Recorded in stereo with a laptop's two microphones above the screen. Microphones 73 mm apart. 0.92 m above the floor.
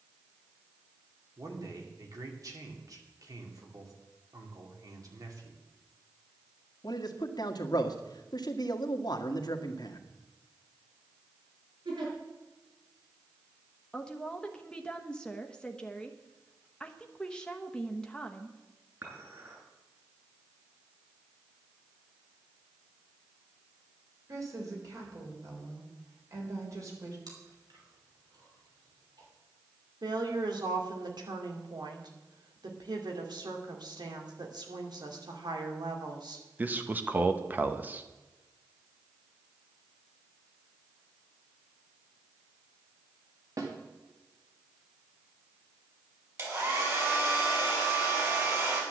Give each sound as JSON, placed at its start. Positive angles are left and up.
{"t": 1.4, "sound": "a man speaking", "side_deg": -50, "distance_m": 2.0}
{"t": 6.8, "sound": "a man speaking", "side_deg": 65, "distance_m": 1.6}
{"t": 11.8, "sound": "a giggle", "side_deg": -85, "distance_m": 5.5}
{"t": 13.9, "sound": "a woman speaking", "side_deg": 15, "distance_m": 1.1}
{"t": 19.0, "sound": "dishes clattering", "side_deg": -35, "distance_m": 8.0}
{"t": 24.3, "sound": "a woman speaking", "side_deg": -45, "distance_m": 3.5}
{"t": 27.3, "sound": "chewing", "side_deg": -60, "distance_m": 3.0}
{"t": 30.0, "sound": "a woman speaking", "side_deg": -75, "distance_m": 2.5}
{"t": 36.6, "sound": "a man speaking", "side_deg": -25, "distance_m": 1.2}
{"t": 43.6, "sound": "a snare drum", "side_deg": -50, "distance_m": 2.0}
{"t": 46.4, "sound": "a hair dryer", "side_deg": -45, "distance_m": 6.5}